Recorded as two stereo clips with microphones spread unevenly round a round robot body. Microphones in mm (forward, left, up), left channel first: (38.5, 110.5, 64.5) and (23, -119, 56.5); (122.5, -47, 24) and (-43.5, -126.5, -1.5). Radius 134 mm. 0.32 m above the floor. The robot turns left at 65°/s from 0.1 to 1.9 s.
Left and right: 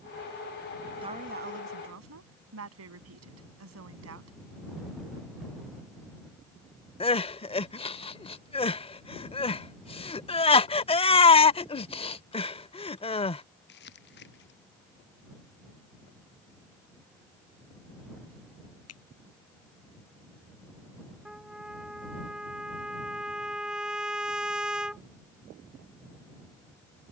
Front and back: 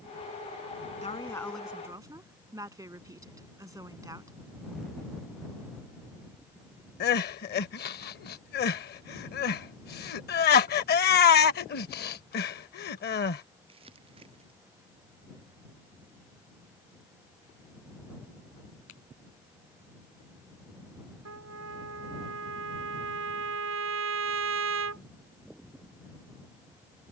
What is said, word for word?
Daria Alexandrovna? Matvey repeated, as though in doubt.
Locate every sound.
1.0 s a woman speaking: 25° right; by 4.3 s 85° right
7.0 s crying: 25° left
13.7 s crumpling: 135° left
18.9 s a finger snap: 70° left
21.2 s a trumpet: straight behind